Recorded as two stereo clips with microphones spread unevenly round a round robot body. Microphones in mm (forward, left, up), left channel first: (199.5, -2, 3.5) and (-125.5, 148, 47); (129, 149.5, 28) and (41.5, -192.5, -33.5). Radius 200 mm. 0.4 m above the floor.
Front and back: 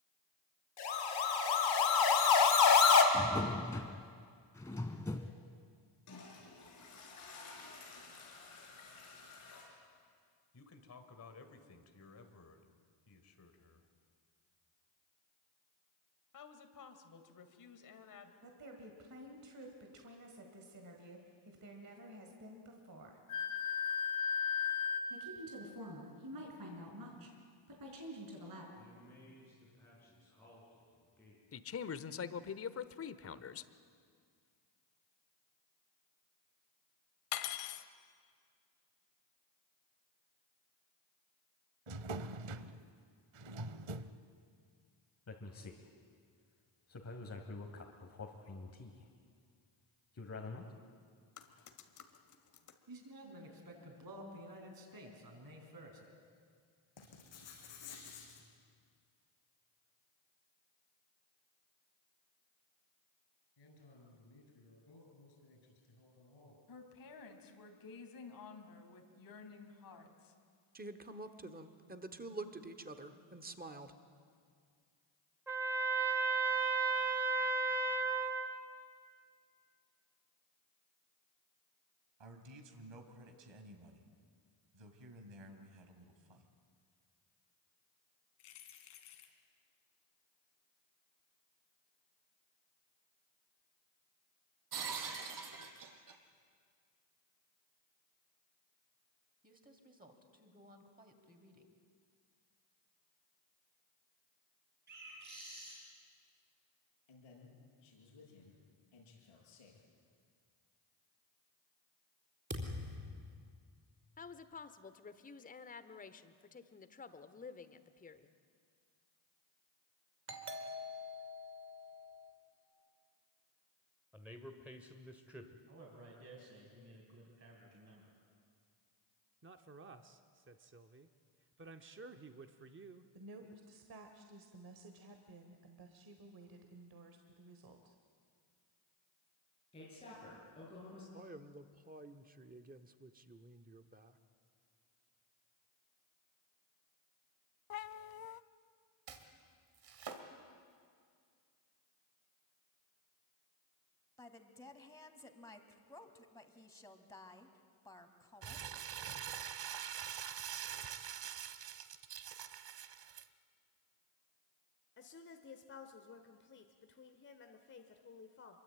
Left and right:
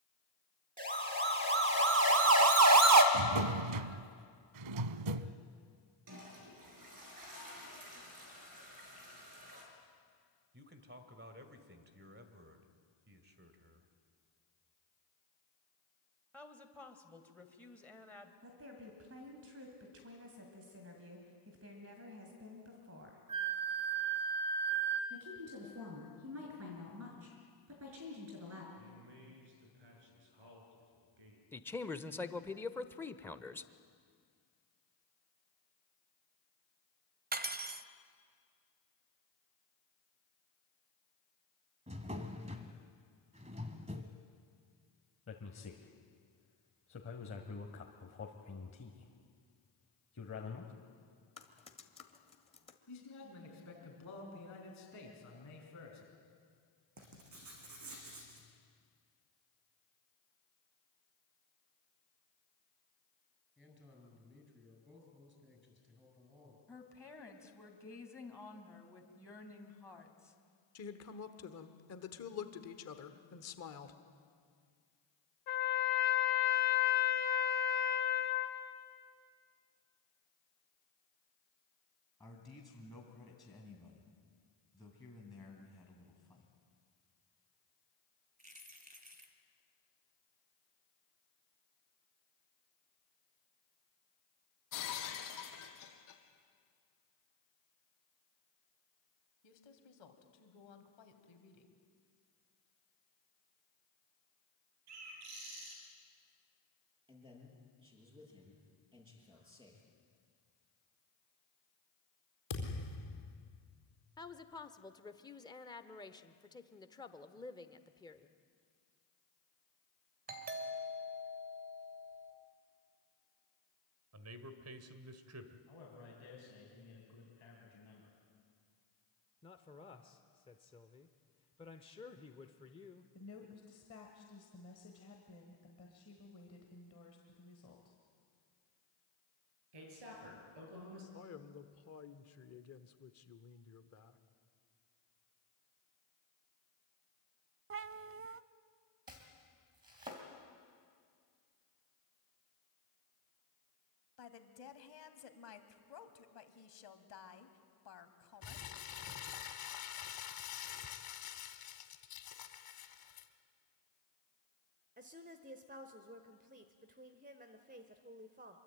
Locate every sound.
0.8 s a siren: 40° right, 4 m; by 3.0 s 75° right, 2 m
3.1 s a drawer: 110° right, 0.9 m
6.1 s a toilet flushing: 75° right, 5.5 m
10.5 s a man speaking: 60° right, 2 m
16.3 s a woman speaking: 15° right, 2.5 m
18.4 s a woman speaking: 155° right, 2 m
23.3 s a flute: 70° right, 3 m
25.1 s a woman speaking: 160° right, 5 m
28.8 s a man speaking: 110° right, 6.5 m
31.5 s a man speaking: 15° right, 1.0 m
37.3 s cutlery clinking: 45° right, 1.0 m
41.9 s a drawer: straight behind, 0.9 m
45.3 s a man speaking: 20° left, 2 m
51.4 s typing on a keyboard: straight ahead, 1.9 m
52.9 s a man speaking: 130° left, 5.5 m
57.0 s writing: 60° right, 5 m
63.6 s a man speaking: 15° right, 8 m
66.7 s a woman speaking: 10° right, 3.5 m
70.8 s a woman speaking: 100° left, 1.4 m
75.5 s a trumpet: 65° left, 2 m
82.2 s a man speaking: 160° left, 2.5 m
88.4 s keys jangling: 35° right, 2.5 m
94.7 s breaking glass: 125° left, 2.5 m
99.4 s a woman speaking: 85° left, 3 m
104.9 s a bird: 140° right, 5.5 m
107.1 s a man speaking: 25° right, 7.5 m
112.5 s a thud: 95° left, 4 m
114.2 s a woman speaking: 10° right, 1.0 m
120.3 s a doorbell: 150° right, 1.8 m
124.1 s a man speaking: 115° right, 1.5 m
125.7 s a man speaking: 105° left, 4 m
129.4 s a man speaking: 155° left, 0.8 m
133.2 s a woman speaking: 135° left, 1.6 m
139.7 s a woman speaking: 100° right, 7.5 m
141.1 s a man speaking: 100° left, 1.1 m
147.7 s a cat meowing: 45° right, 0.5 m
149.1 s chopping: 175° right, 2 m
154.2 s a woman speaking: 55° left, 2.5 m
158.4 s crumpling: 125° left, 1.1 m
165.0 s a woman speaking: 60° right, 1.2 m